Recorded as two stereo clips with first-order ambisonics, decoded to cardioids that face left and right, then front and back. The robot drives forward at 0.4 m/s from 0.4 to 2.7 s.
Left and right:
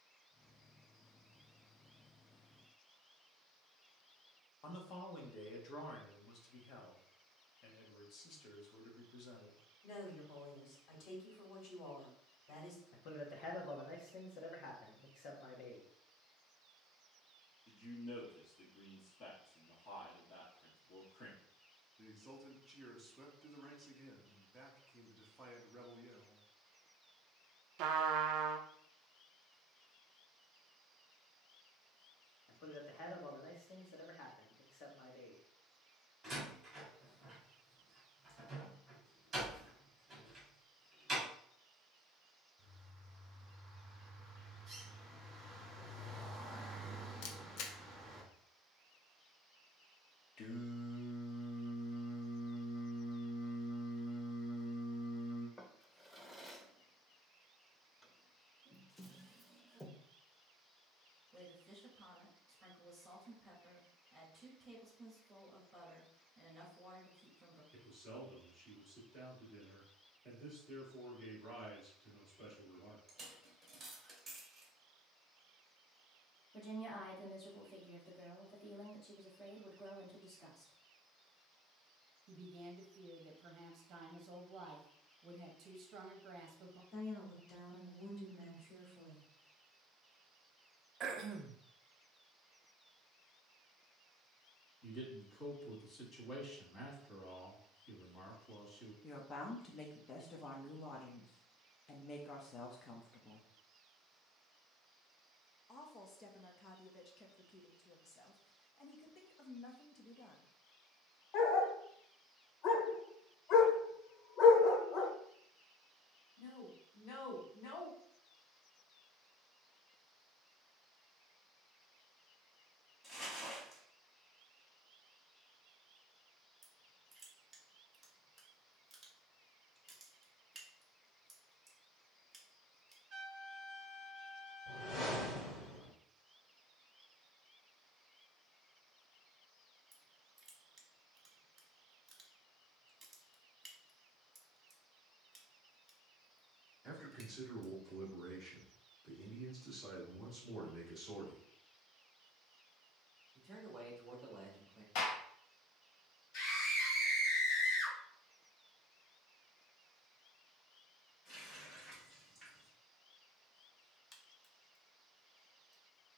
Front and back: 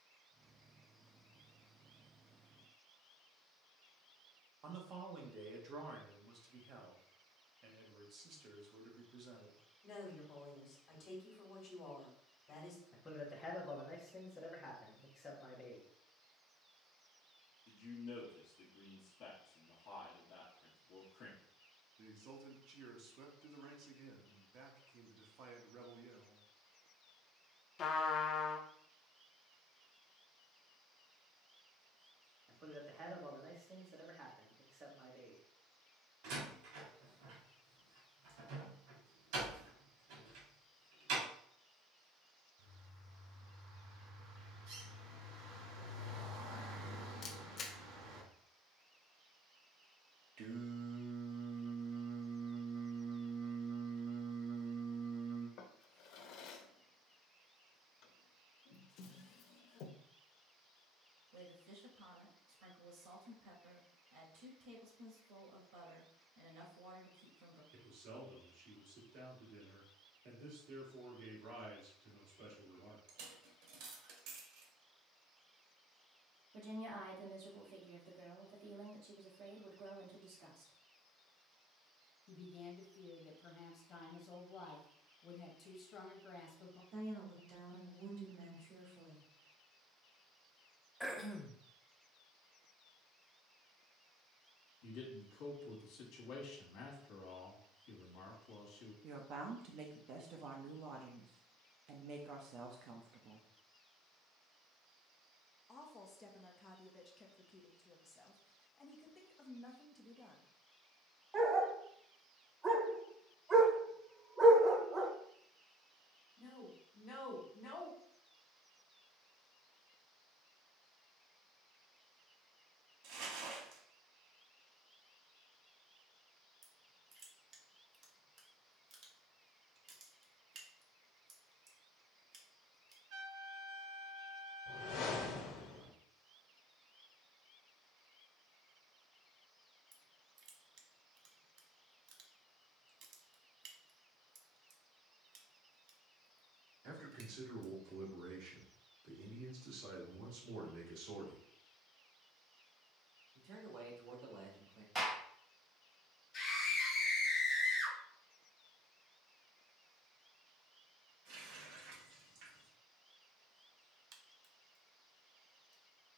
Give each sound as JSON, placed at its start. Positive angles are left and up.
{"t": 4.6, "sound": "a man speaking", "azimuth_deg": 130, "distance_m": 1.1}
{"t": 9.8, "sound": "a woman speaking", "azimuth_deg": 55, "distance_m": 2.0}
{"t": 12.9, "sound": "a man speaking", "azimuth_deg": 80, "distance_m": 1.1}
{"t": 17.7, "sound": "a man speaking", "azimuth_deg": 35, "distance_m": 1.2}
{"t": 22.0, "sound": "a man speaking", "azimuth_deg": -175, "distance_m": 1.1}
{"t": 27.8, "sound": "a trumpet", "azimuth_deg": -55, "distance_m": 0.5}
{"t": 32.5, "sound": "a man speaking", "azimuth_deg": 120, "distance_m": 1.5}
{"t": 36.2, "sound": "a door slam", "azimuth_deg": -170, "distance_m": 2.5}
{"t": 42.6, "sound": "a bird", "azimuth_deg": -170, "distance_m": 3.0}
{"t": 47.2, "sound": "a camera shutter", "azimuth_deg": 60, "distance_m": 0.6}
{"t": 50.4, "sound": "singing", "azimuth_deg": 145, "distance_m": 1.0}
{"t": 55.6, "sound": "a drawer", "azimuth_deg": 10, "distance_m": 0.6}
{"t": 61.3, "sound": "a woman speaking", "azimuth_deg": -165, "distance_m": 3.0}
{"t": 67.7, "sound": "a man speaking", "azimuth_deg": 165, "distance_m": 2.0}
{"t": 73.1, "sound": "a dropped coin", "azimuth_deg": -170, "distance_m": 1.4}
{"t": 76.5, "sound": "a woman speaking", "azimuth_deg": 165, "distance_m": 2.0}
{"t": 82.3, "sound": "a woman speaking", "azimuth_deg": -45, "distance_m": 1.1}
{"t": 86.9, "sound": "a woman speaking", "azimuth_deg": 150, "distance_m": 2.5}
{"t": 91.0, "sound": "throat clearing", "azimuth_deg": -90, "distance_m": 0.7}
{"t": 94.8, "sound": "a man speaking", "azimuth_deg": 20, "distance_m": 1.6}
{"t": 99.0, "sound": "a woman speaking", "azimuth_deg": 150, "distance_m": 0.7}
{"t": 105.7, "sound": "a woman speaking", "azimuth_deg": 55, "distance_m": 0.8}
{"t": 111.3, "sound": "a dog barking", "azimuth_deg": 110, "distance_m": 0.6}
{"t": 116.4, "sound": "a woman speaking", "azimuth_deg": 50, "distance_m": 1.8}
{"t": 123.0, "sound": "crumpling", "azimuth_deg": 165, "distance_m": 1.4}
{"t": 126.6, "sound": "crushing", "azimuth_deg": -165, "distance_m": 1.0}
{"t": 133.1, "sound": "a trumpet", "azimuth_deg": -160, "distance_m": 1.3}
{"t": 134.7, "sound": "a whoosh", "azimuth_deg": 20, "distance_m": 1.2}
{"t": 139.9, "sound": "crushing", "azimuth_deg": -170, "distance_m": 0.9}
{"t": 146.8, "sound": "a man speaking", "azimuth_deg": 165, "distance_m": 2.5}
{"t": 153.3, "sound": "a man speaking", "azimuth_deg": -160, "distance_m": 1.2}
{"t": 154.9, "sound": "a gunshot", "azimuth_deg": 105, "distance_m": 1.7}
{"t": 156.3, "sound": "a scream", "azimuth_deg": 45, "distance_m": 1.6}
{"t": 161.2, "sound": "a running tap", "azimuth_deg": 170, "distance_m": 2.5}
{"t": 164.1, "sound": "a crack", "azimuth_deg": 160, "distance_m": 0.8}